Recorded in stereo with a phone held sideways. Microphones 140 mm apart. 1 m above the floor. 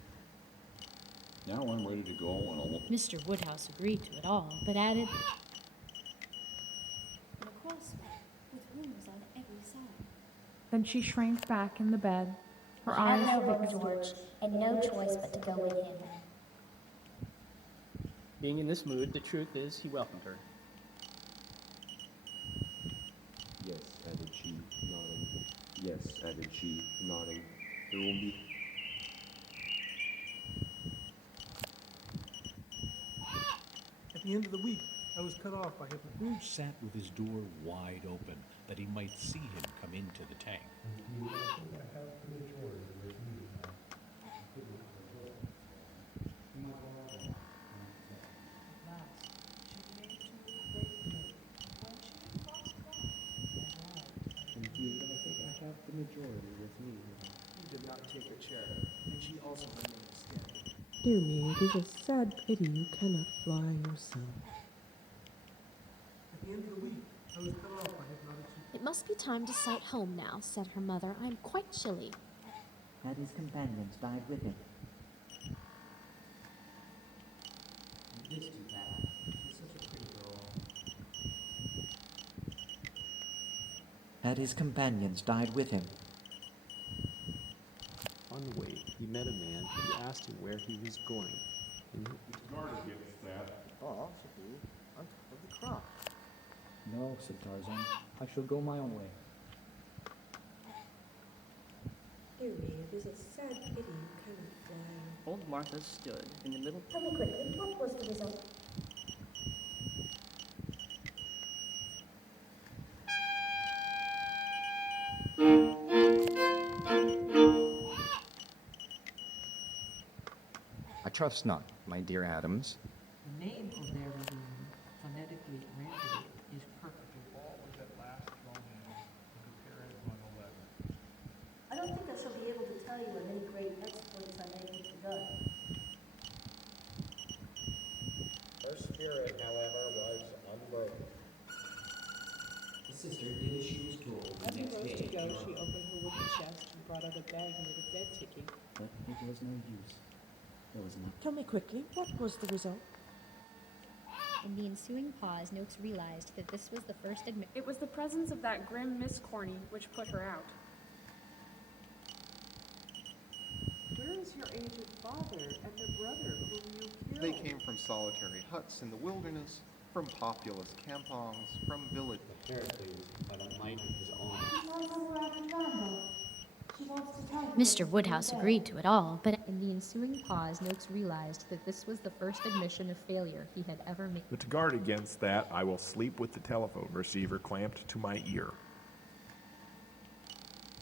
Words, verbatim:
Now I'm ready to go and almost... Mister Woodhouse agreed to it all, but added, "Lacrosse with rooms on every side." Then she shrank back in the bed, her I eyes had no fixed. George, and no choice but to go with him. Being in this mood, the truth is he welcomed her. Yes, added she, nodding. Yes, added she, nodding. There will be... At the end of the week, I was cut off by him. Rouge sat with his door wide open, that he might see him come into the tank. The majority with me. He did not take a chair, and she also remained standing. Dear me, it is a sad pity you cannot fly yourself. At the end of the week, I was cut off by hypnotic. It must be time to sight home now, said her mother. I am quite chilly. Had his companions died with him? It is too bad. She's such a pretty girl. Had his companions died with him? On the way, he met a man who asked him where he was going. And he guard against that. Oh, possibly. On top of the crop. No, said Tarzan. I shall go my own way. Dear me, it is a sad pity you cannot fly. Old Martha stood in the middle. Tell me quickly, what was the result? I trust not, my dear Adams. The name of their ravine, phonetically Rambley, is perfect. The ball was at last thrown in, and the parent on eleven. I don't think I shall be able to tell you of any great exploits I may have begun. Her spirit, however, was unbroken. The sister did as she was told. As he rose to go, she opened her wooden chest and brought out a bag made of bed ticking. But it was no use. There was enough. Tell me quickly, what was the result? In the ensuing pause, Noakes realized that this was the first admit. It was the presence of that grim Miss Corny which put her out. Where is your aged father and the brother whom you killed? They came from solitary huts in the wilderness, from populous campongs, from village. Apparently, by the might of his arm. Mister Woodhouse agreed to it all, but in the ensuing pause, Noakes realized that this was the first admission of failure he had ever made. But to guard against that, I will sleep with the telephone receiver clamped to my ear.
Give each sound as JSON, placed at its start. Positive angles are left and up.
{"t": 1.5, "sound": "a man speaking", "side_deg": 50, "distance_m": 2.0}
{"t": 2.9, "sound": "a woman speaking", "side_deg": -60, "distance_m": 0.8}
{"t": 7.4, "sound": "a woman speaking", "side_deg": -70, "distance_m": 3.0}
{"t": 10.7, "sound": "a woman speaking", "side_deg": -15, "distance_m": 0.8}
{"t": 12.9, "sound": "a woman speaking", "side_deg": 30, "distance_m": 8.0}
{"t": 18.4, "sound": "a man speaking", "side_deg": -25, "distance_m": 0.9}
{"t": 23.6, "sound": "a man speaking", "side_deg": -65, "distance_m": 1.4}
{"t": 25.8, "sound": "a man speaking", "side_deg": 35, "distance_m": 1.2}
{"t": 27.3, "sound": "a bird", "side_deg": 80, "distance_m": 1.7}
{"t": 34.1, "sound": "a man speaking", "side_deg": 30, "distance_m": 1.3}
{"t": 36.2, "sound": "a man speaking", "side_deg": -60, "distance_m": 0.9}
{"t": 40.8, "sound": "a man speaking", "side_deg": 15, "distance_m": 5.0}
{"t": 44.4, "sound": "a man speaking", "side_deg": -70, "distance_m": 7.0}
{"t": 48.7, "sound": "a woman speaking", "side_deg": 0, "distance_m": 6.0}
{"t": 54.5, "sound": "a man speaking", "side_deg": -55, "distance_m": 2.0}
{"t": 57.5, "sound": "a man speaking", "side_deg": 35, "distance_m": 6.0}
{"t": 61.0, "sound": "a woman speaking", "side_deg": 35, "distance_m": 0.6}
{"t": 66.3, "sound": "a man speaking", "side_deg": -25, "distance_m": 9.5}
{"t": 68.7, "sound": "a woman speaking", "side_deg": 35, "distance_m": 0.6}
{"t": 73.0, "sound": "a man speaking", "side_deg": -40, "distance_m": 1.5}
{"t": 78.1, "sound": "a man speaking", "side_deg": -45, "distance_m": 9.5}
{"t": 84.2, "sound": "a man speaking", "side_deg": -40, "distance_m": 1.1}
{"t": 88.3, "sound": "a man speaking", "side_deg": 30, "distance_m": 1.0}
{"t": 92.3, "sound": "a man speaking", "side_deg": 0, "distance_m": 6.0}
{"t": 93.7, "sound": "a man speaking", "side_deg": 25, "distance_m": 1.3}
{"t": 96.8, "sound": "a man speaking", "side_deg": 35, "distance_m": 1.3}
{"t": 102.4, "sound": "a woman speaking", "side_deg": -85, "distance_m": 3.5}
{"t": 105.3, "sound": "a man speaking", "side_deg": -10, "distance_m": 1.2}
{"t": 106.9, "sound": "a woman speaking", "side_deg": 10, "distance_m": 5.5}
{"t": 113.1, "sound": "a trumpet", "side_deg": 5, "distance_m": 4.5}
{"t": 115.4, "sound": "a violin", "side_deg": -10, "distance_m": 1.3}
{"t": 121.0, "sound": "a man speaking", "side_deg": -30, "distance_m": 0.7}
{"t": 123.2, "sound": "a woman speaking", "side_deg": 5, "distance_m": 7.0}
{"t": 127.0, "sound": "a man speaking", "side_deg": 10, "distance_m": 5.0}
{"t": 131.7, "sound": "a woman speaking", "side_deg": -15, "distance_m": 7.5}
{"t": 138.6, "sound": "a man speaking", "side_deg": 60, "distance_m": 4.0}
{"t": 141.5, "sound": "a violin", "side_deg": 25, "distance_m": 1.8}
{"t": 142.9, "sound": "a man speaking", "side_deg": -70, "distance_m": 9.0}
{"t": 144.4, "sound": "a woman speaking", "side_deg": 55, "distance_m": 2.5}
{"t": 148.8, "sound": "a man speaking", "side_deg": 55, "distance_m": 2.0}
{"t": 151.2, "sound": "a woman speaking", "side_deg": -40, "distance_m": 0.7}
{"t": 154.4, "sound": "a woman speaking", "side_deg": -65, "distance_m": 0.8}
{"t": 157.6, "sound": "a woman speaking", "side_deg": 15, "distance_m": 1.7}
{"t": 164.0, "sound": "a woman speaking", "side_deg": -25, "distance_m": 3.0}
{"t": 167.2, "sound": "a man speaking", "side_deg": 10, "distance_m": 1.4}
{"t": 172.3, "sound": "a man speaking", "side_deg": 65, "distance_m": 2.5}
{"t": 174.5, "sound": "a woman speaking", "side_deg": -30, "distance_m": 6.5}
{"t": 177.6, "sound": "a woman speaking", "side_deg": 0, "distance_m": 0.7}
{"t": 179.5, "sound": "a woman speaking", "side_deg": -25, "distance_m": 1.1}
{"t": 184.3, "sound": "a man speaking", "side_deg": 20, "distance_m": 0.8}